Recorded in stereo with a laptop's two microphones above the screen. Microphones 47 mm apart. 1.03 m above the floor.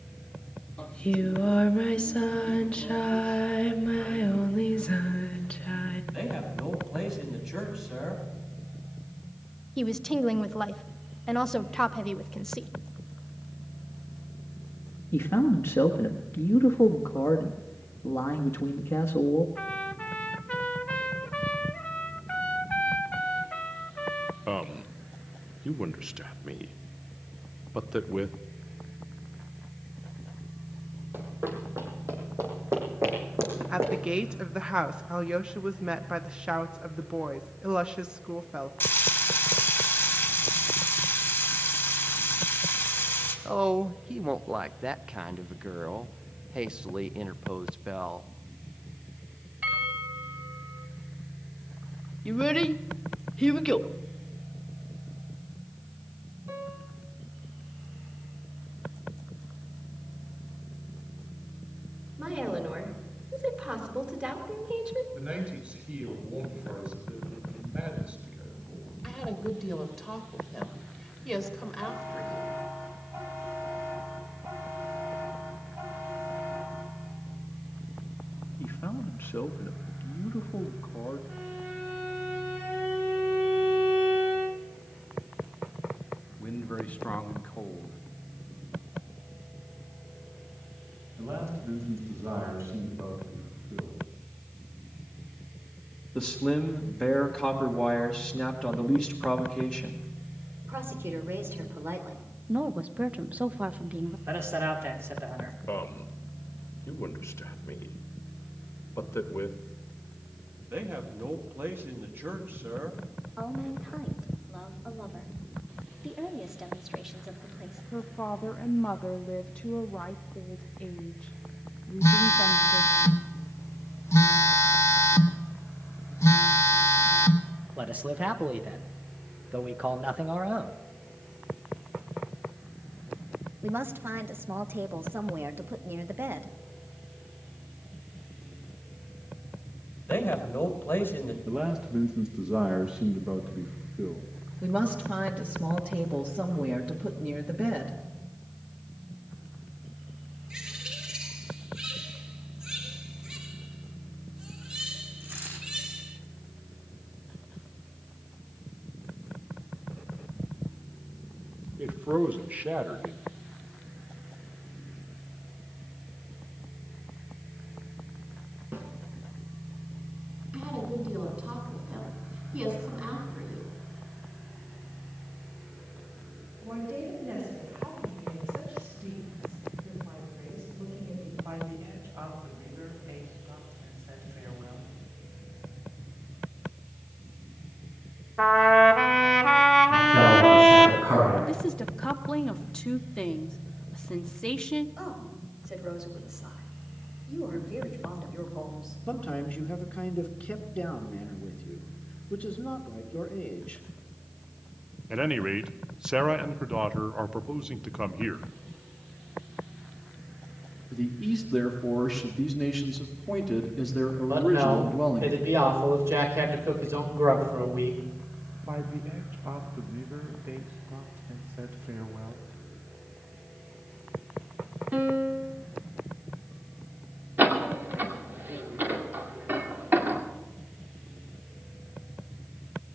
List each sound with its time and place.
0.8 s singing: 20° left (ahead or behind), 0.9 m
6.1 s a man speaking: 5° right (ahead or behind), 7.5 m
9.8 s a woman speaking: 5° left (ahead or behind), 0.5 m
15.1 s a man speaking: 60° left (ahead or behind), 1.2 m
19.6 s a trumpet: 30° left (ahead or behind), 0.9 m
24.5 s a man speaking: 15° right (ahead or behind), 0.6 m
31.1 s running footsteps: 50° right (ahead or behind), 1.9 m; by 33.9 s 70° right (ahead or behind), 4 m
33.7 s a woman speaking: 20° right (ahead or behind), 0.8 m
38.8 s frying: 45° left (ahead or behind), 3.5 m
43.5 s a woman speaking: 20° right (ahead or behind), 0.5 m
49.6 s a bell: 40° right (ahead or behind), 9 m
52.2 s a child speaking: 10° left (ahead or behind), 0.6 m
56.5 s a piano: 60° right (ahead or behind), 3 m
62.2 s a woman speaking: 25° right (ahead or behind), 3 m
65.1 s a man speaking: 30° right (ahead or behind), 6 m
69.0 s a woman speaking: 5° left (ahead or behind), 3.5 m
71.8 s a buzzer: 60° right (ahead or behind), 6 m
78.6 s a man speaking: 50° left (ahead or behind), 1.4 m
81.3 s a violin: 45° right (ahead or behind), 9 m
86.4 s a man speaking: 30° left (ahead or behind), 1.0 m
91.2 s a man speaking: 80° right, 5.5 m
96.2 s a man speaking: 10° right (ahead or behind), 1.3 m
100.7 s a woman speaking: 60° right (ahead or behind), 3.5 m
102.5 s a woman speaking: 30° right (ahead or behind), 1.0 m
104.3 s a man speaking: 65° right (ahead or behind), 2.5 m
105.7 s a man speaking: 70° left (ahead or behind), 1.5 m
110.7 s a man speaking: 55° right (ahead or behind), 2 m
113.4 s a woman speaking: 5° right (ahead or behind), 2.5 m
117.9 s a woman speaking: 25° left (ahead or behind), 0.8 m
122.0 s a phone buzzing: 70° left (ahead or behind), 0.9 m
127.8 s a man speaking: 30° right (ahead or behind), 0.9 m
133.6 s a woman speaking: 55° right (ahead or behind), 0.9 m
140.1 s a man speaking: 50° left (ahead or behind), 3.5 m
141.4 s a man speaking: 20° right (ahead or behind), 1.1 m
144.6 s a woman speaking: 35° right (ahead or behind), 1.2 m
150.5 s a bird: 15° right (ahead or behind), 1.7 m
155.2 s a dropped coin: 45° right (ahead or behind), 7.5 m
161.8 s a man speaking: 35° right (ahead or behind), 1.1 m
168.7 s a snare drum: 45° right (ahead or behind), 5 m
170.5 s a woman speaking: 35° right (ahead or behind), 7.5 m
176.6 s a woman speaking: 55° right (ahead or behind), 8.5 m
181.4 s a man speaking: 85° right, 7 m
188.4 s a trumpet: 5° right (ahead or behind), 1.9 m
189.9 s a man speaking: 80° right, 8.5 m
191.5 s a woman speaking: 20° left (ahead or behind), 1.5 m
195.0 s a woman speaking: 10° right (ahead or behind), 6 m
199.1 s a man speaking: 20° left (ahead or behind), 1.1 m
205.1 s a man speaking: 15° right (ahead or behind), 0.6 m
210.9 s a man speaking: centre (ahead or behind), 2 m
214.3 s a man speaking: 75° right (ahead or behind), 4.5 m
218.7 s a man speaking: 55° right (ahead or behind), 1.3 m
224.9 s a piano: 30° right (ahead or behind), 1.5 m
227.4 s a door slam: 50° right (ahead or behind), 2.5 m